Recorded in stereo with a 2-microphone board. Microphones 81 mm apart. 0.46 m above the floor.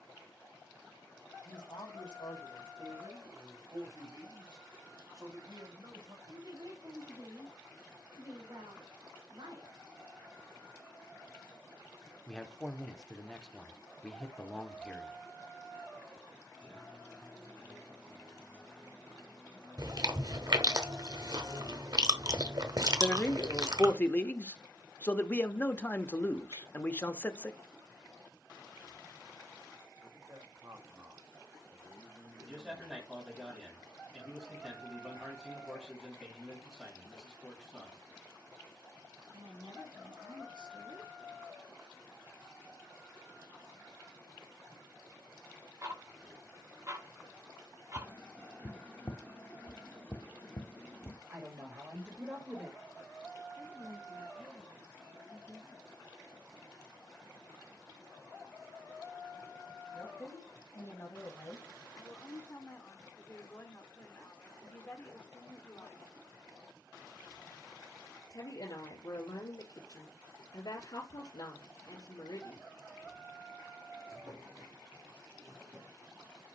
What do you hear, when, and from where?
1.4 s a man speaking: 65° left (ahead or behind), 2 m
2.8 s a man speaking: 55° right (ahead or behind), 3 m
6.3 s a woman speaking: 55° right (ahead or behind), 5.5 m
12.3 s a man speaking: 10° left (ahead or behind), 1.1 m
16.6 s singing: 15° left (ahead or behind), 4 m
19.8 s chewing: 55° right (ahead or behind), 1.0 m
23.0 s a man speaking: 25° left (ahead or behind), 0.9 m
26.5 s a finger snap: 50° right (ahead or behind), 6.5 m
30.0 s a man speaking: 40° right (ahead or behind), 2 m
32.4 s a man speaking: 10° right (ahead or behind), 3.5 m
39.3 s a woman speaking: 70° right (ahead or behind), 4 m
45.8 s ticking: 35° right (ahead or behind), 1.7 m
48.0 s tapping: 20° left (ahead or behind), 0.7 m
51.3 s a woman speaking: 30° right (ahead or behind), 2 m
53.6 s a woman speaking: 10° right (ahead or behind), 3 m
59.9 s a woman speaking: 35° left (ahead or behind), 2 m
62.0 s a woman speaking: 30° left (ahead or behind), 1.1 m
68.3 s a woman speaking: 55° left (ahead or behind), 2.5 m
74.1 s a drawer: 45° right (ahead or behind), 3.5 m